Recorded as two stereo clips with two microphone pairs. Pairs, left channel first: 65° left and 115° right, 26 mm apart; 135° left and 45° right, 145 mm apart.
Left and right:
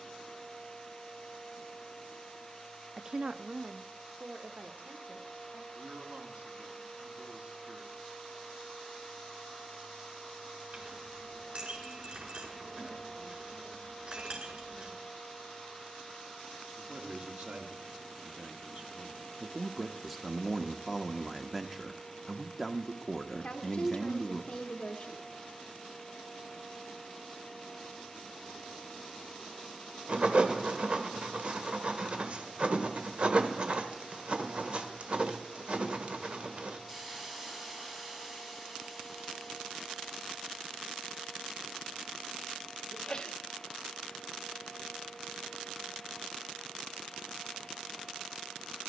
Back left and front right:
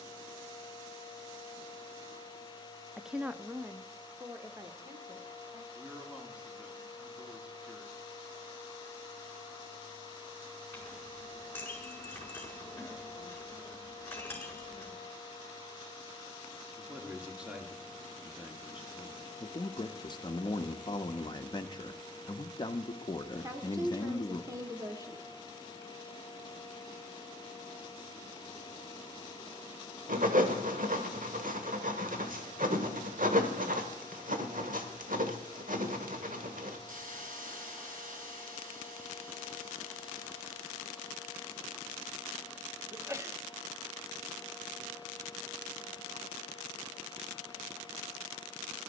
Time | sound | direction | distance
3.0 | a woman speaking | 135° right | 0.6 m
5.8 | a man speaking | 125° right | 1.7 m
10.7 | a clink | 145° right | 5 m
16.8 | a man speaking | 125° right | 1.9 m
19.4 | a man speaking | 175° left | 0.7 m
23.4 | a woman speaking | 20° left | 1.6 m
30.1 | writing | 65° right | 1.4 m
36.9 | a hiss | 30° right | 2.5 m
42.9 | a sneeze | 15° left | 0.8 m